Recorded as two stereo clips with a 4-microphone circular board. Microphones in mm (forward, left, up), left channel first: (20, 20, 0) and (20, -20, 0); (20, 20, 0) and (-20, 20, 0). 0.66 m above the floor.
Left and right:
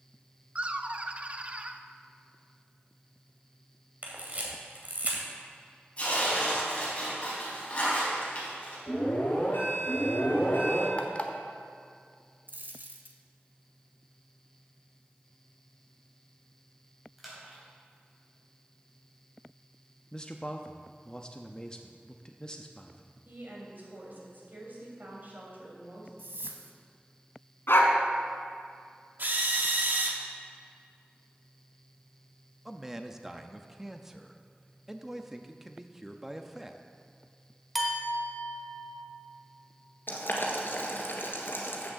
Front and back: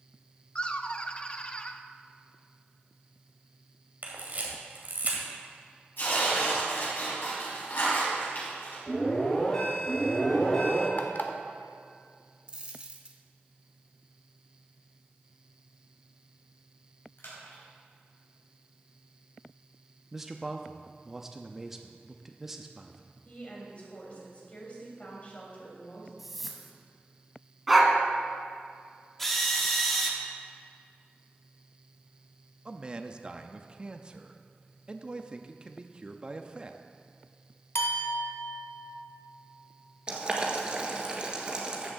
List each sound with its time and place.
0.6 s laughter: 50° right, 0.7 m
4.0 s a camera shutter: 135° right, 2 m
6.0 s tearing paper: 35° left, 4.5 m
8.9 s an alarm: 70° left, 3.5 m
11.0 s an alarm clock: 35° left, 1.1 m
12.5 s a dropped coin: 120° right, 1.1 m
17.2 s a splash: 5° right, 4 m
20.1 s a man speaking: 120° left, 0.5 m
23.2 s a woman speaking: 55° right, 3 m
26.2 s a whoosh: 90° right, 1.0 m
27.7 s a dog barking: 90° left, 1.3 m
29.2 s a drill: 80° right, 1.2 m
32.6 s a man speaking: 160° right, 0.6 m
37.8 s a clink: 5° right, 1.3 m
40.1 s boiling: 115° left, 1.8 m